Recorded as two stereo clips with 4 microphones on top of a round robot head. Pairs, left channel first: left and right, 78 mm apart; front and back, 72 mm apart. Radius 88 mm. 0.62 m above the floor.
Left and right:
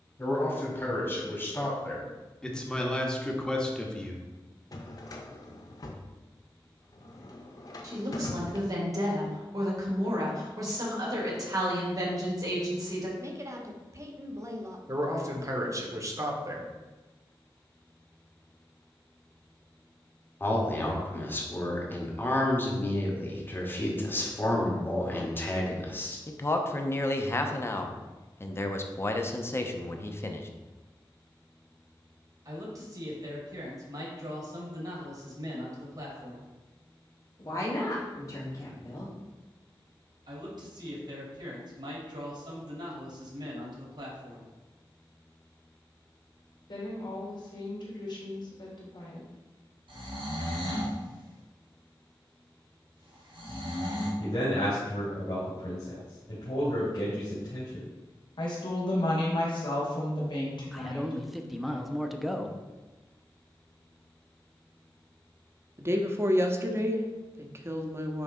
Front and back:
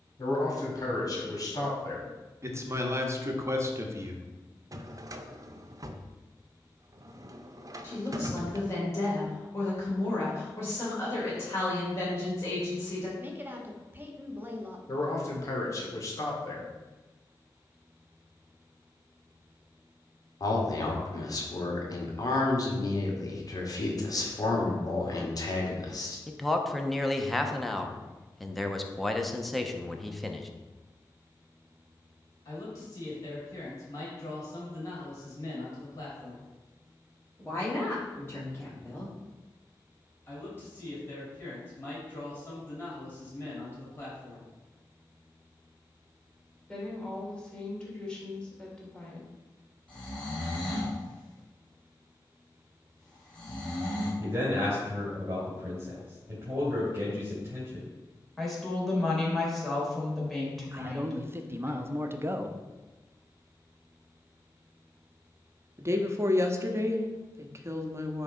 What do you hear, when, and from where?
0.2 s a man speaking: 30° left, 2.5 m
2.4 s a man speaking: 165° left, 1.3 m
4.7 s a drawer: 140° left, 0.6 m
7.8 s a woman speaking: 50° right, 3.5 m
13.2 s a woman speaking: 125° right, 1.2 m
14.9 s a man speaking: 45° right, 1.7 m
20.4 s a man speaking: 30° left, 2 m
26.3 s a man speaking: 90° left, 0.9 m
32.5 s a man speaking: 50° right, 3 m
37.4 s a woman speaking: 65° left, 2.5 m
40.3 s a man speaking: 65° right, 3 m
46.7 s a woman speaking: 80° left, 3 m
49.9 s snoring: 75° right, 3 m
54.2 s a man speaking: 130° left, 2.5 m
58.4 s a woman speaking: 90° left, 3 m
60.7 s a man speaking: 175° right, 0.8 m
65.8 s a woman speaking: 140° right, 0.9 m